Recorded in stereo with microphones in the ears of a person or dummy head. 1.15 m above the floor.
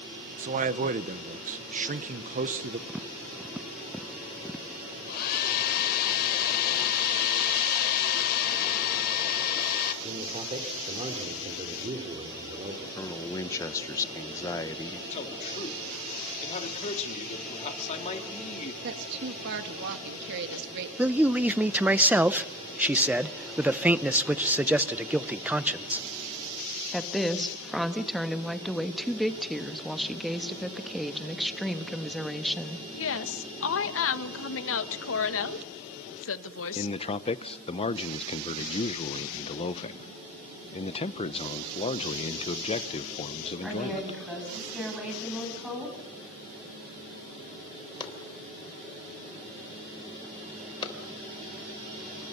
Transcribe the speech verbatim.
So I avoided them both, shrinking close to the... Colonel Winchester's anxiety. Tell the truth. It hadn't occurred to you that perhaps I might leave. That's too far to walk and carry this great... Will you leave me to myself? She said, with a faintness which suggested a guilty conscience. At this, Phronsie turned and wiped away two big tears while she gazed up at the cage in extreme commiseration. Yes, I am coming out, Coronel, said the voice. In the tropics, the margin is converted usually into loafing. In the temperate zones, largely into objective forms of enjoyment. Are you ready to close the stairways in the cold?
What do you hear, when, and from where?
0.4 s a man speaking: 35° right (ahead or behind), 1.1 m
2.9 s tapping: 5° right (ahead or behind), 0.7 m
5.1 s a hair dryer: 50° left (ahead or behind), 2 m
10.0 s a man speaking: 30° right (ahead or behind), 3 m
13.0 s a man speaking: 15° left (ahead or behind), 0.9 m
15.1 s a man speaking: 35° left (ahead or behind), 3.5 m
18.8 s a woman speaking: 55° right (ahead or behind), 1.4 m
21.0 s a man speaking: 5° right (ahead or behind), 0.7 m
26.9 s a woman speaking: 5° left (ahead or behind), 1.3 m
32.9 s a woman speaking: 70° left (ahead or behind), 1.5 m
36.8 s a man speaking: 30° left (ahead or behind), 0.9 m
43.6 s a woman speaking: 5° right (ahead or behind), 7 m
48.0 s chopping: 25° left (ahead or behind), 3 m